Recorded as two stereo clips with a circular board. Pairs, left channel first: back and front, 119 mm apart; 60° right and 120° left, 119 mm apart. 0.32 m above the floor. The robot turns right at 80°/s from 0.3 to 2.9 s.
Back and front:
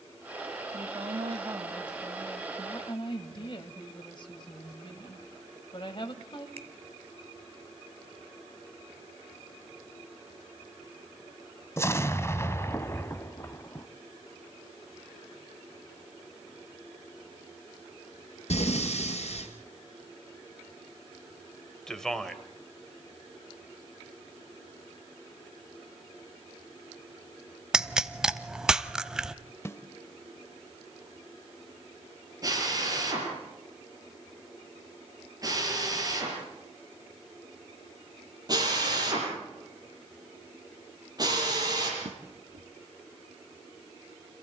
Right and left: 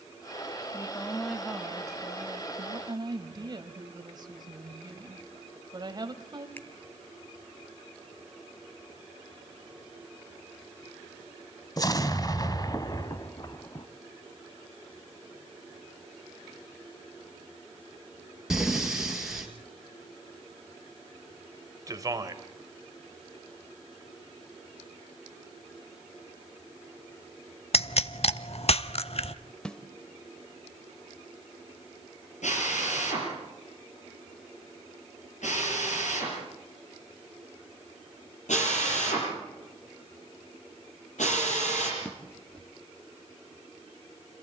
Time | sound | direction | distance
0.7 | a woman speaking | 15° right | 1.4 m
6.6 | a finger snap | 15° left | 1.6 m
11.8 | an explosion | 115° right | 0.9 m
18.5 | breathing | 155° right | 2.5 m
21.9 | a man speaking | 100° left | 1.5 m
27.7 | a pop | 85° right | 0.6 m
29.6 | a snare drum | 135° right | 0.7 m
32.4 | a drill | 60° right | 6.5 m
38.5 | a drill | 55° right | 7.5 m
42.0 | a drawer | 25° left | 1.9 m